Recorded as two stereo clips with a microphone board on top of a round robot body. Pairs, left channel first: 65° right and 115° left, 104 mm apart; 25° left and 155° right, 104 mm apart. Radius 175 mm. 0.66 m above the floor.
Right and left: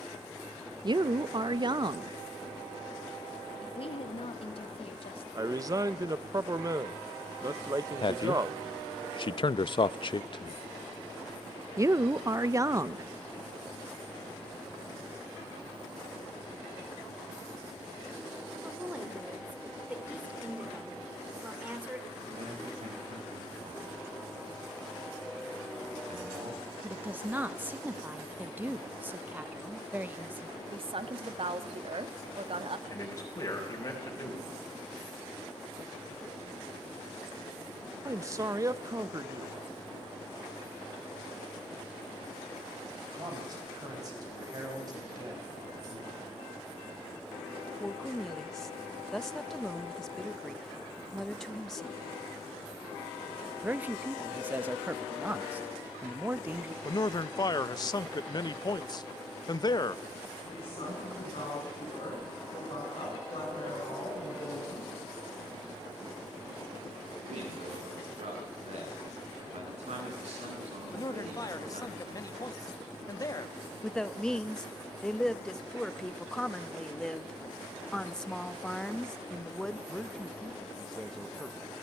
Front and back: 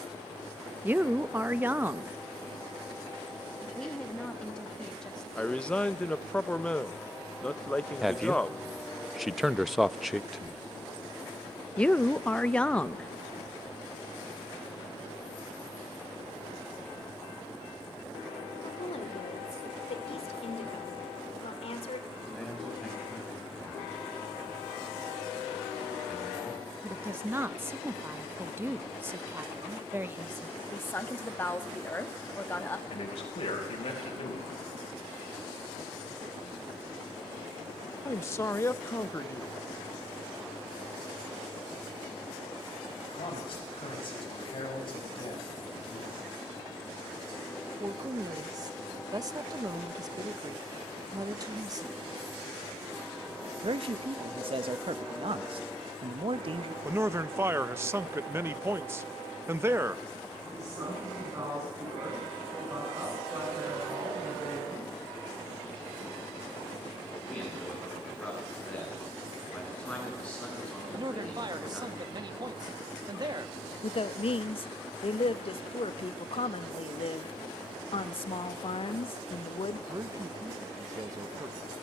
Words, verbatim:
You are young. We have not undertaken. I resigned in a proper manner, not liking have the you? job. She turned her soft cheek to me. You are young. Does not signify if they do, said Catherine, very innocently. We sunk into the bowels of the earth, or gone up. It makes clear he meant to do it. I'm sorry I've conquered you. Promised occurrences were heralds of death. Poor Cornelius, thus left alone with his bitter grief, muttered to himself. Very few people, he says, are perfectly honest. And more dangerous. The northern fire has sunk at many points, and there. The northern fire has sunk at many points, and there. Without means, they lived as poor people commonly live, on small farms in the wood. Where can people fulfill their purpose?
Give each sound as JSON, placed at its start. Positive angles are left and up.
{"t": 0.8, "sound": "a woman speaking", "azimuth_deg": 135, "distance_m": 0.8}
{"t": 3.6, "sound": "a woman speaking", "azimuth_deg": -60, "distance_m": 1.9}
{"t": 5.3, "sound": "a man speaking", "azimuth_deg": 95, "distance_m": 0.8}
{"t": 8.0, "sound": "a man speaking", "azimuth_deg": -70, "distance_m": 0.7}
{"t": 11.8, "sound": "a woman speaking", "azimuth_deg": 95, "distance_m": 0.7}
{"t": 18.6, "sound": "a woman speaking", "azimuth_deg": 40, "distance_m": 3.0}
{"t": 22.2, "sound": "a man speaking", "azimuth_deg": 105, "distance_m": 6.0}
{"t": 26.8, "sound": "a woman speaking", "azimuth_deg": 160, "distance_m": 1.1}
{"t": 30.7, "sound": "a woman speaking", "azimuth_deg": 90, "distance_m": 1.4}
{"t": 32.9, "sound": "a man speaking", "azimuth_deg": -5, "distance_m": 4.0}
{"t": 38.0, "sound": "a man speaking", "azimuth_deg": 70, "distance_m": 0.9}
{"t": 43.0, "sound": "a man speaking", "azimuth_deg": 60, "distance_m": 6.5}
{"t": 47.8, "sound": "a woman speaking", "azimuth_deg": -150, "distance_m": 0.8}
{"t": 53.6, "sound": "a man speaking", "azimuth_deg": -175, "distance_m": 0.8}
{"t": 56.8, "sound": "a man speaking", "azimuth_deg": -100, "distance_m": 0.6}
{"t": 60.5, "sound": "a woman speaking", "azimuth_deg": -100, "distance_m": 10.0}
{"t": 67.2, "sound": "a man speaking", "azimuth_deg": 100, "distance_m": 8.5}
{"t": 70.9, "sound": "a man speaking", "azimuth_deg": -120, "distance_m": 1.4}
{"t": 73.8, "sound": "a woman speaking", "azimuth_deg": 15, "distance_m": 1.1}
{"t": 79.9, "sound": "a man speaking", "azimuth_deg": -150, "distance_m": 1.3}